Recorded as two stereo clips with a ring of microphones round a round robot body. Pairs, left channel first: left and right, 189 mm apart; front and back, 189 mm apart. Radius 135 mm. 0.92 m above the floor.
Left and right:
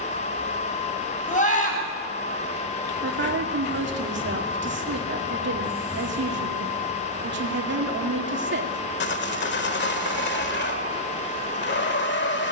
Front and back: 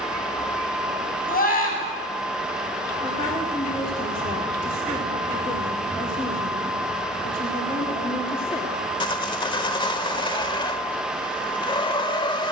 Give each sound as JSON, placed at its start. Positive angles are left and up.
{"t": 1.3, "sound": "a scream", "azimuth_deg": 40, "distance_m": 8.5}
{"t": 3.0, "sound": "a woman speaking", "azimuth_deg": -70, "distance_m": 2.0}
{"t": 9.0, "sound": "sawing", "azimuth_deg": 65, "distance_m": 1.6}